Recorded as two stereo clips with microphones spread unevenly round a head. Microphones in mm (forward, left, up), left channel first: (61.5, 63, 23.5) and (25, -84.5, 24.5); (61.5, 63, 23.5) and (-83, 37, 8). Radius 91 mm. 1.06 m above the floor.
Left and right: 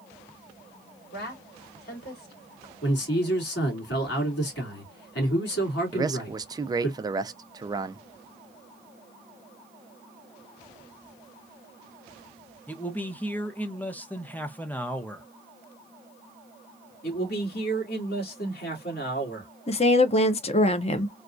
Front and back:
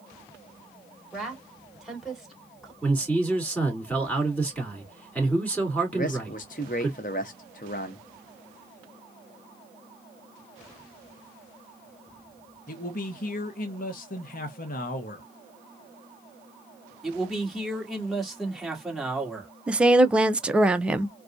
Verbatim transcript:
Wrath, tempest. When Caesar's sun fell out of the sky, and whoso hearkened right... The risk was too great but... for the rest to run. It will be here in less than half an hour. It will be here in less than half an hour. The sailor glanced around him.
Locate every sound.
1.1 s a woman speaking: 105° left, 2.5 m
2.8 s a man speaking: 90° left, 2.5 m
5.9 s a man speaking: 40° right, 0.6 m
12.7 s a man speaking: straight ahead, 0.8 m
17.0 s a man speaking: 100° left, 2 m
19.7 s a woman speaking: 115° left, 0.6 m